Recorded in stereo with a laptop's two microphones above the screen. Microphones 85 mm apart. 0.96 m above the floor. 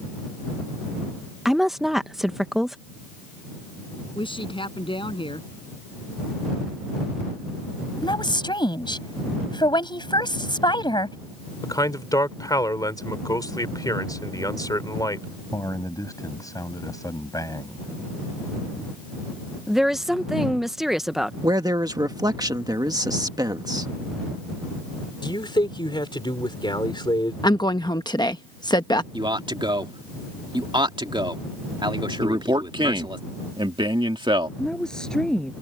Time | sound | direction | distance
1.4 | a woman speaking | 5° right (ahead or behind) | ?
4.2 | a woman speaking | 85° left | ?
8.0 | a woman speaking | 65° left (ahead or behind) | ?
11.6 | a man speaking | 50° left (ahead or behind) | ?
15.5 | a man speaking | 45° left (ahead or behind) | ?
19.7 | a woman speaking | 5° right (ahead or behind) | ?
21.4 | a man speaking | 50° right (ahead or behind) | ?
25.2 | a man speaking | 65° left (ahead or behind) | ?
27.4 | a woman speaking | 55° left (ahead or behind) | ?
29.1 | a man speaking | 70° right (ahead or behind) | ?
32.2 | a man speaking | 70° right (ahead or behind) | ?
34.6 | a woman speaking | 10° left (ahead or behind) | ?